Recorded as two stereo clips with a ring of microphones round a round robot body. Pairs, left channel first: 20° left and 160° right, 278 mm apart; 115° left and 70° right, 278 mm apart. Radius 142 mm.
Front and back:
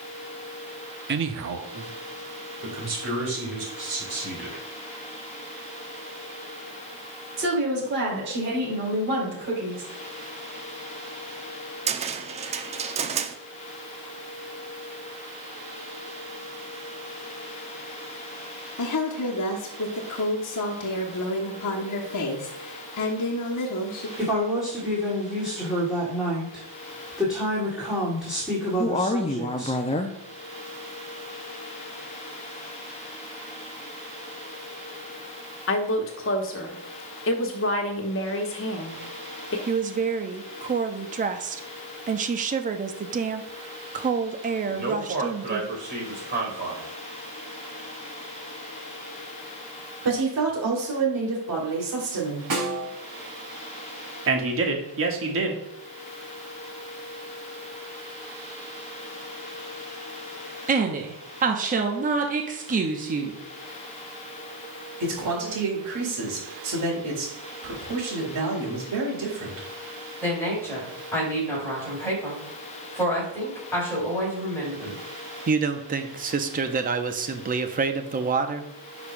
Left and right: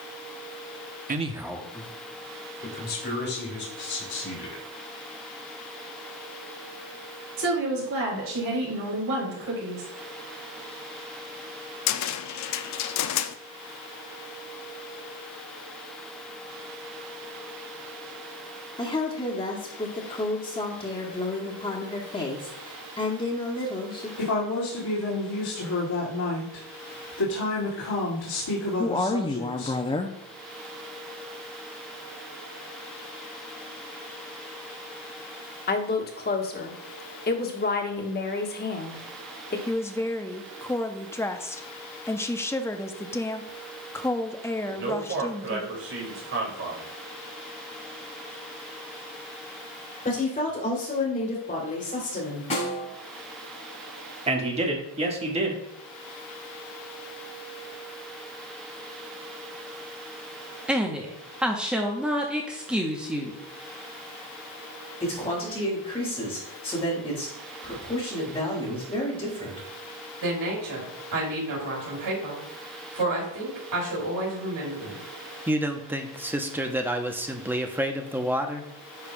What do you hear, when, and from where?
1.1 s a man speaking: 120° right, 0.8 m; by 4.6 s 160° left, 4.5 m
7.4 s a woman speaking: 110° right, 3.5 m
11.9 s a cupboard door: 135° left, 0.5 m
18.8 s a woman speaking: 40° left, 1.1 m
24.2 s a woman speaking: 115° left, 2 m
28.8 s a woman speaking: 65° left, 0.5 m
35.7 s a woman speaking: 60° left, 1.3 m
39.7 s a woman speaking: 175° right, 0.6 m
44.7 s a man speaking: 105° right, 3.5 m
50.0 s a woman speaking: 175° left, 2.5 m
52.5 s a snare drum: straight behind, 4.5 m
54.3 s a man speaking: 130° right, 1.5 m
60.7 s a woman speaking: 150° right, 0.8 m
65.0 s a man speaking: 175° right, 3.5 m
70.2 s a woman speaking: 60° right, 4.5 m
75.5 s a man speaking: 145° right, 0.7 m